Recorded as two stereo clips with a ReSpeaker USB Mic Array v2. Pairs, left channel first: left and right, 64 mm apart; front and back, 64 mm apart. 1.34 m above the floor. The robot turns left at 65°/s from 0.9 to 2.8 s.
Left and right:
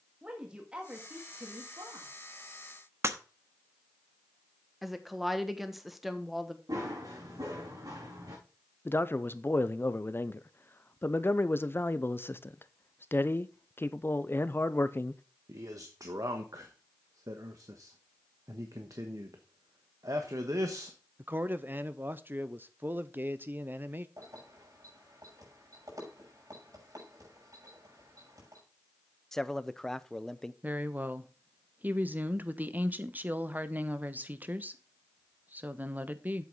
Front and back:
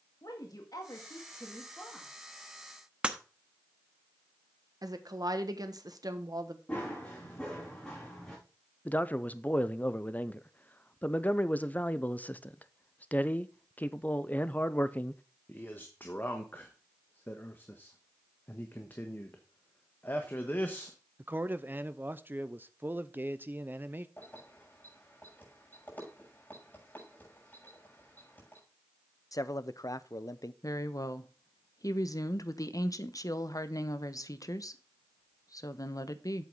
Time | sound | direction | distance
0.2 | a woman speaking | 15° right | 1.8 m
3.0 | breaking glass | 115° right | 0.9 m
4.8 | a woman speaking | straight behind | 1.3 m
6.7 | running footsteps | 70° right | 6 m
8.8 | a man speaking | 50° left | 0.6 m
15.5 | a man speaking | 60° right | 1.1 m
21.2 | a man speaking | 135° right | 0.6 m
24.2 | keys jangling | 60° right | 6.5 m
29.3 | a man speaking | 5° left | 0.6 m
30.6 | a woman speaking | 25° right | 0.9 m